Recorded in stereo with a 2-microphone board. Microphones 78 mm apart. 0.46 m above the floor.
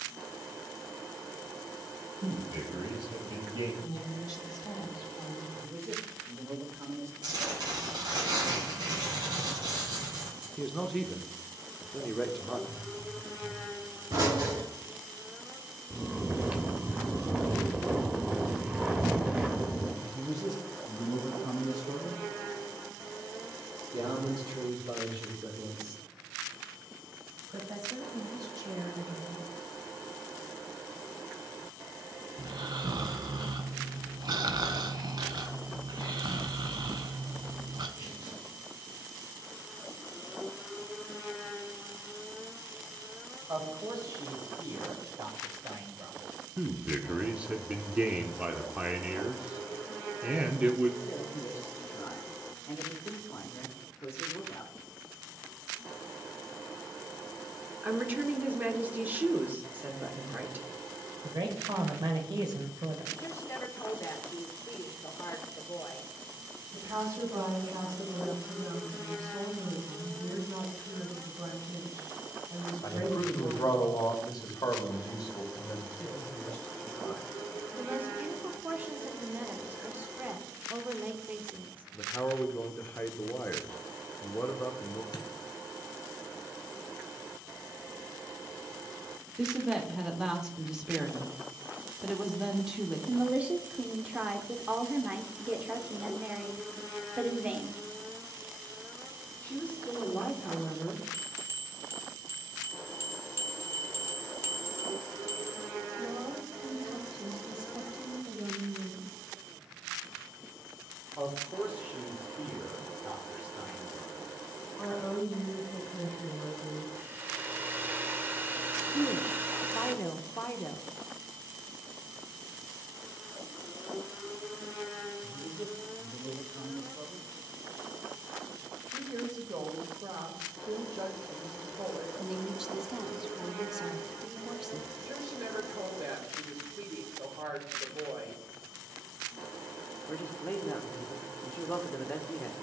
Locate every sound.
2.2 s a man speaking: 75° right (ahead or behind), 4.5 m
3.8 s a woman speaking: 60° left (ahead or behind), 1.9 m
5.5 s a man speaking: 35° right (ahead or behind), 1.2 m
7.2 s tearing paper: 70° right (ahead or behind), 3 m
10.6 s a man speaking: 5° left (ahead or behind), 0.7 m
12.7 s a pop: 60° right (ahead or behind), 3.5 m
15.9 s snoring: 15° right (ahead or behind), 1.0 m
20.0 s a man speaking: 60° right (ahead or behind), 2.5 m
23.9 s a man speaking: 65° right (ahead or behind), 3.5 m
27.4 s a woman speaking: 60° right (ahead or behind), 3 m
32.4 s snoring: 65° right (ahead or behind), 0.7 m
38.0 s tearing paper: 75° right (ahead or behind), 4 m
43.5 s a man speaking: 50° right (ahead or behind), 2.0 m
46.6 s a man speaking: 15° right (ahead or behind), 0.7 m
51.0 s a man speaking: 45° left (ahead or behind), 1.2 m
57.8 s a woman speaking: 20° right (ahead or behind), 1.0 m
61.2 s a man speaking: 60° right (ahead or behind), 1.6 m
63.1 s a woman speaking: 40° left (ahead or behind), 0.9 m
66.7 s a woman speaking: 60° right (ahead or behind), 3.5 m
72.8 s a man speaking: 55° left (ahead or behind), 1.6 m
75.9 s a man speaking: 10° left (ahead or behind), 3.5 m
77.8 s a woman speaking: 25° right (ahead or behind), 1.0 m
81.9 s a man speaking: 30° left (ahead or behind), 0.8 m
85.1 s a dropped coin: 65° left (ahead or behind), 1.2 m
89.4 s a woman speaking: 10° right (ahead or behind), 1.2 m
93.1 s a woman speaking: 15° right (ahead or behind), 0.8 m
99.4 s a woman speaking: 20° left (ahead or behind), 1.4 m
101.1 s a bell: 30° right (ahead or behind), 0.9 m
106.0 s a woman speaking: 65° right (ahead or behind), 2.5 m
111.2 s a man speaking: 20° right (ahead or behind), 1.4 m
114.8 s a woman speaking: 15° left (ahead or behind), 3.5 m
117.0 s a hair dryer: 25° right (ahead or behind), 0.6 m
118.9 s a woman speaking: 30° left (ahead or behind), 0.8 m
125.2 s a man speaking: 25° right (ahead or behind), 1.7 m
128.9 s a woman speaking: 55° right (ahead or behind), 1.6 m
132.2 s a woman speaking: 5° right (ahead or behind), 0.7 m
135.0 s a woman speaking: 55° right (ahead or behind), 2 m
140.1 s a man speaking: 25° left (ahead or behind), 0.9 m